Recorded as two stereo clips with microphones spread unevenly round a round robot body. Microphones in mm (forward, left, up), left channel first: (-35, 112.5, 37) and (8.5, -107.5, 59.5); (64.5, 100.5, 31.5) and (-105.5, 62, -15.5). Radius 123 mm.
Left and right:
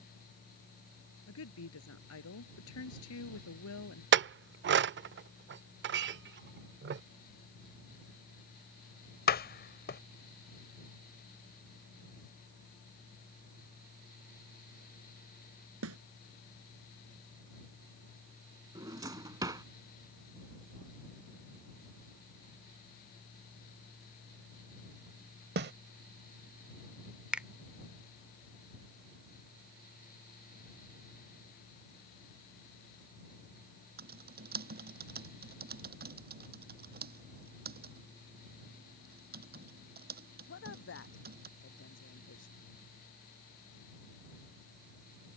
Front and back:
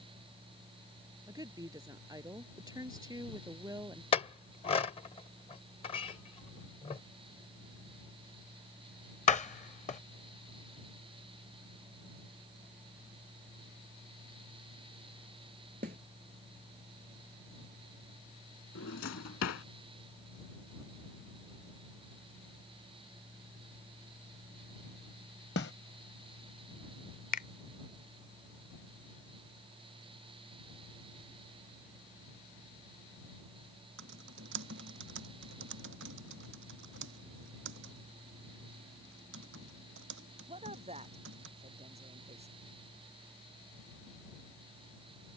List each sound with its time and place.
1.3 s a woman speaking: 120° left
4.1 s a clink: 55° right
9.3 s a door slam: 70° left
15.8 s a snare drum: 105° right
18.8 s a drawer: 5° right
25.6 s a snare drum: 35° right
27.3 s a finger snap: 15° left
34.0 s typing on a keyboard: 130° right
40.5 s a woman speaking: 140° left